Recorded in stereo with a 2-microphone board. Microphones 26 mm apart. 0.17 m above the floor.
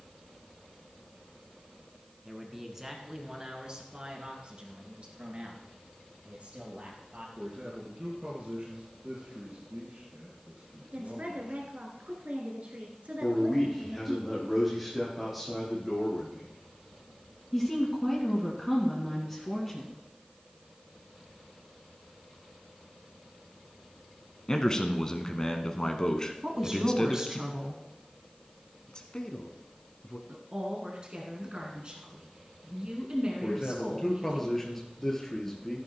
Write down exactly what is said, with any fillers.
There would be exactly one hour's supply of oxygen when he was thrown out, and it still lacked five. For example, the two propositions, this tree is bleached and this tree is not. Then spread the red cloth quickly into the tree so that. For a week he hasn't let Rosie step outside the door with me. He seemed quite overcome by my misfortune. Anderson was in command of my boat. What was your worst trouble? It's fatal. We'll all work together in the garden, shall we? You and Mary. For example, two propositions, this tree is bleached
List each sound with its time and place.
2.2 s a man speaking: 10° right (ahead or behind), 1.9 m; by 7.3 s 60° right (ahead or behind), 4 m
7.4 s a man speaking: 55° right (ahead or behind), 3 m
10.9 s a woman speaking: 60° right (ahead or behind), 2 m
13.2 s a man speaking: centre (ahead or behind), 6.5 m
17.5 s a woman speaking: centre (ahead or behind), 2 m
24.5 s a man speaking: 25° left (ahead or behind), 1.3 m
26.4 s a woman speaking: 25° right (ahead or behind), 1.3 m
28.9 s a man speaking: 35° left (ahead or behind), 1.4 m
30.3 s a woman speaking: 35° right (ahead or behind), 1.8 m
33.4 s a man speaking: 10° left (ahead or behind), 3 m